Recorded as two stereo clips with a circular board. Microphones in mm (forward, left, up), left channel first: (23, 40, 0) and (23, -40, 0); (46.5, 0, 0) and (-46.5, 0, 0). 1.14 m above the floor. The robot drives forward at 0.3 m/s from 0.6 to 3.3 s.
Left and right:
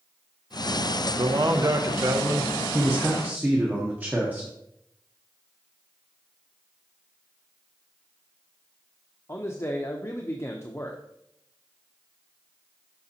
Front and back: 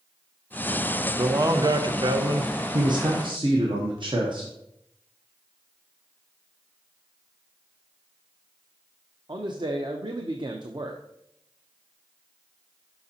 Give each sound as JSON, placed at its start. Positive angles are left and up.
{"t": 1.2, "sound": "a man speaking", "azimuth_deg": -125, "distance_m": 0.5}
{"t": 2.7, "sound": "a man speaking", "azimuth_deg": -150, "distance_m": 0.8}
{"t": 9.3, "sound": "a man speaking", "azimuth_deg": 145, "distance_m": 0.5}